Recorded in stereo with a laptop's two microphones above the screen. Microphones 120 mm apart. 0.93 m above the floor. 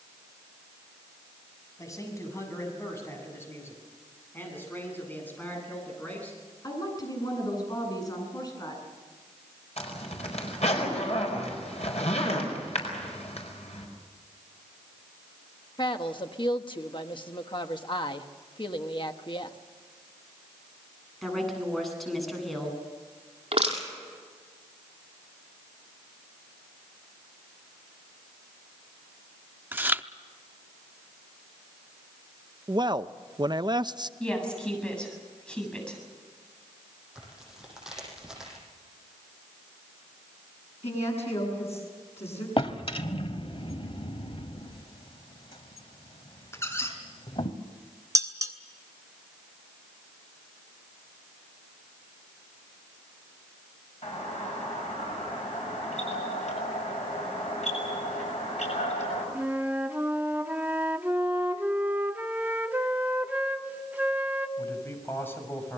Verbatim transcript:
They seem to hunger and thirst after this music, and the strains of the inspired Celtic race. I'd like to be one of those bobbies on horseback. Traddles appealed to by Missus McCarver's eye, feelingly acquiesced. Direct yours to Mister Hill. Well, when I last... Yes, keep it. Keep it. King Antiochus to Zeus. Would it be possible for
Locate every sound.
1.8 s a man speaking: 25° left (ahead or behind), 7.5 m; by 6.4 s 10° left (ahead or behind), 11 m
6.6 s a woman speaking: 30° left (ahead or behind), 9 m
9.8 s a zipper: 65° left (ahead or behind), 5 m
15.8 s a woman speaking: 45° left (ahead or behind), 1.2 m
21.2 s a woman speaking: centre (ahead or behind), 8.5 m
23.5 s crushing: 50° right (ahead or behind), 5 m
29.7 s chewing: 15° right (ahead or behind), 0.5 m
32.7 s a man speaking: 40° right (ahead or behind), 0.6 m
34.2 s a woman speaking: 5° left (ahead or behind), 8 m
37.1 s tearing paper: 5° right (ahead or behind), 8.5 m
40.8 s a woman speaking: 60° left (ahead or behind), 7.5 m
42.6 s a drawer: 50° left (ahead or behind), 1.2 m
46.5 s a squeak: 20° left (ahead or behind), 5.5 m
48.1 s dishes clattering: 30° right (ahead or behind), 1.7 m
54.0 s a doorbell: 70° left (ahead or behind), 7 m
59.4 s a flute: 15° right (ahead or behind), 1.6 m
64.6 s a man speaking: 20° left (ahead or behind), 5.5 m